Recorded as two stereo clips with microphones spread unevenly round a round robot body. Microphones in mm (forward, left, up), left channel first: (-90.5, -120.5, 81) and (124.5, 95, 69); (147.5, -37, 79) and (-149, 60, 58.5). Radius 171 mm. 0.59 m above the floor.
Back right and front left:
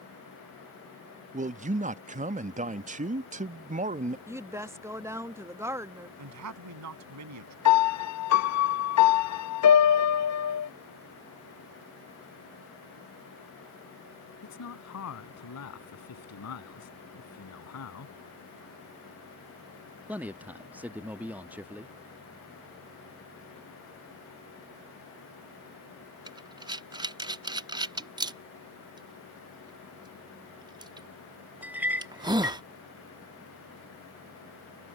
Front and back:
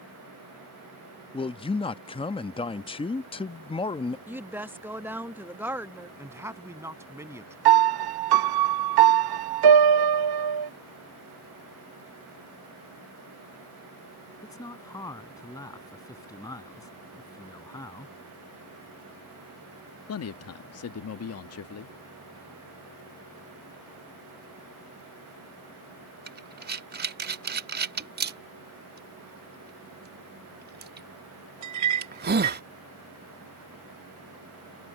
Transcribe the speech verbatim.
Will you not come and dine too tomorrow night? You'd best go down to the gardener. And have we not many a trouble? It's not hard to laugh for fifty miles, if you know how. Plenty of time, said de Morbihan cheerfully.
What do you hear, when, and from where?
1.3 s a man speaking: 40° left
4.3 s a woman speaking: 100° left
6.2 s a man speaking: 80° left
7.7 s a piano: 175° right
14.4 s a man speaking: 100° right
20.1 s a man speaking: 35° right
26.3 s breathing: 115° left
31.6 s a clink: 130° left